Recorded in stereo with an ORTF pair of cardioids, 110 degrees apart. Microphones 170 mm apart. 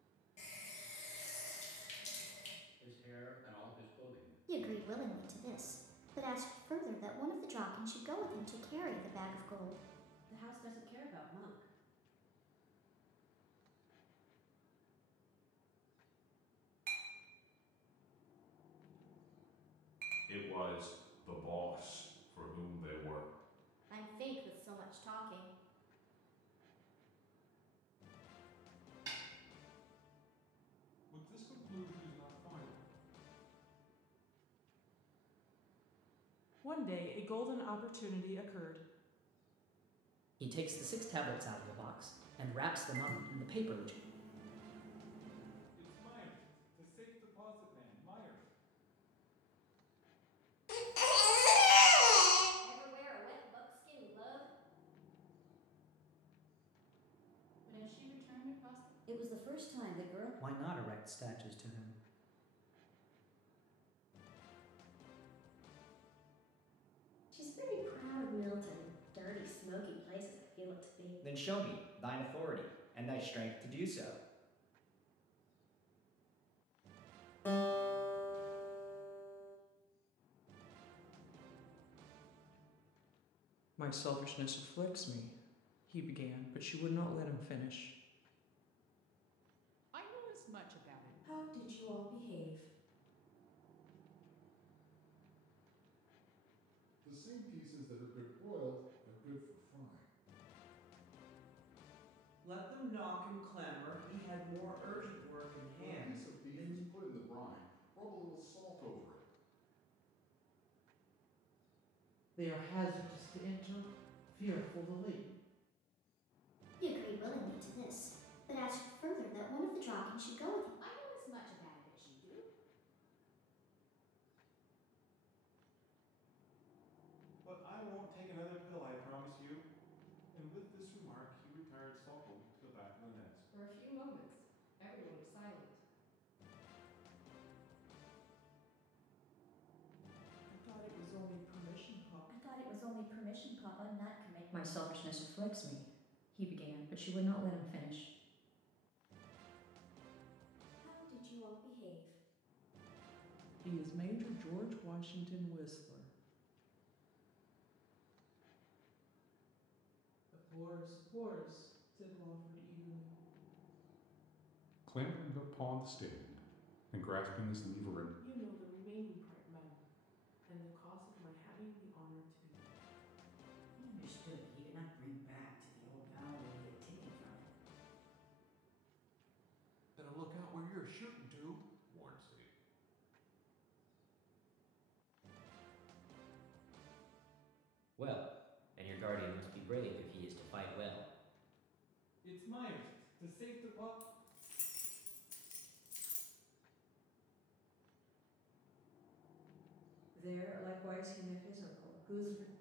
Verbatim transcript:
his hair, and all of his clothing. He agreed willingly to this, but asked further that one of the Draken should go with him to carry the bag of gold. The house doesn't care about Monk. It was the boss for whom they worked. I'm faint with so much talking. But this conclusion is not final. One day, a golden opportunity occurred. He takes the six tablets out of the box and wraps them up in the paper. It's Myers, the safe deposit man, Myers. Ever wear a wet buckskin glove? But as she returned across the... It was the first time the girl... Why not erect statues to him? She's very proud of Milton. Dirty, smoky places I feel it to be. Then show me thine authority and thy strength to do so. My selfishness afflicts me, he began, but she would not let him finish. I know as much about it. How did you all behave? The same pieces that are good boiled are good for frying. Let them knock and clamor. He had more urgent work in hand. A piece of beef is put in the brine. Rub a little salt over it. They are hazardous to enter, fearful to leave. He agreed willingly to this, but asked further that one of the Draken should go with him. I know as much about it as you do. But I won't take another pill, I promise you. And with this remark, he retired sulkily to the back of the nest. For a few moments, everyone was silent. I thought it was only permission, Papa. I thought it was only permission, Papa, not command. My selfishness afflicts me, he began, but she would not let him finish. How did you all behave? He is Major George Washington Whistler. Of course, of course, said Lawford eagerly. Clambering upon the stand and grasping his lever. You know the remaining part, madam, and the cause of my having the honor to be. He understood he did not bring back to the old gallery he had taken from it. Better look out where you're shooting to, warned Steve. Well, and your guardian must be brave if he is to fight well. It's Myers, the safe deposit. There, likewise, he met his uncle, whose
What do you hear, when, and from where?
0.4 s a running tap: 45° left, 0.9 m
2.8 s a man speaking: 5° left, 1.9 m
4.5 s a woman speaking: 20° right, 0.6 m
10.3 s a woman speaking: 20° right, 0.8 m
16.9 s a clink: 55° right, 0.7 m
20.3 s a man speaking: 65° left, 1.5 m
23.9 s a woman speaking: 65° right, 0.7 m
29.1 s a snare drum: 20° right, 1.6 m
31.1 s a man speaking: 5° left, 1.5 m
36.6 s a woman speaking: 15° left, 0.5 m
40.4 s a man speaking: 30° right, 0.6 m
42.9 s a microwave: 40° right, 0.8 m
45.8 s a man speaking: 15° left, 1.6 m
50.7 s a baby crying: 70° left, 0.5 m
52.6 s a woman speaking: 45° right, 1.2 m
57.7 s a woman speaking: 20° right, 1.4 m
59.1 s a woman speaking: 30° right, 0.8 m
60.4 s a man speaking: straight ahead, 0.7 m
67.3 s a woman speaking: 30° left, 1.6 m
71.2 s a man speaking: straight ahead, 1.0 m
77.5 s a guitar: 10° left, 0.7 m
83.8 s a woman speaking: 65° left, 0.5 m
89.9 s a woman speaking: 65° right, 0.5 m
91.2 s a woman speaking: 65° left, 1.6 m
97.0 s a man speaking: 50° right, 1.0 m
102.4 s a woman speaking: 55° right, 1.0 m
105.8 s a man speaking: 20° left, 1.8 m
112.4 s a man speaking: 10° left, 1.0 m
116.8 s a woman speaking: 60° left, 1.6 m
120.8 s a woman speaking: 25° left, 0.6 m
127.5 s a man speaking: 20° left, 1.6 m
133.5 s a woman speaking: 30° left, 1.2 m
140.5 s a woman speaking: 45° left, 0.7 m
142.3 s a woman speaking: 15° right, 1.3 m
144.5 s a woman speaking: 5° left, 1.0 m
150.8 s a woman speaking: 50° left, 1.4 m
153.6 s a woman speaking: 5° left, 0.7 m
160.3 s a woman speaking: 25° left, 1.5 m
164.9 s a man speaking: 30° left, 0.6 m
168.2 s a woman speaking: 30° left, 1.7 m
173.8 s a man speaking: straight ahead, 1.9 m
180.0 s a man speaking: 25° right, 0.8 m
188.0 s a man speaking: 70° right, 0.7 m
192.2 s a man speaking: 45° left, 1.7 m
194.0 s keys jangling: 55° left, 0.7 m
200.2 s a woman speaking: 20° right, 1.4 m